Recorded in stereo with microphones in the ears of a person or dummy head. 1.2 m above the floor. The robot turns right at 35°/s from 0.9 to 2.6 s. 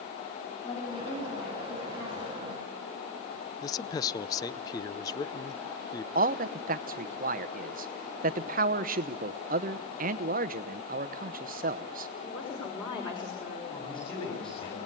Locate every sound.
0.6 s a woman speaking: 35° left, 7 m; by 2.8 s 95° left, 7 m
3.6 s a man speaking: 20° left (ahead or behind), 0.6 m
6.2 s a man speaking: 40° right (ahead or behind), 0.8 m
12.2 s a woman speaking: 30° left (ahead or behind), 5 m
13.7 s a man speaking: 30° left (ahead or behind), 7.5 m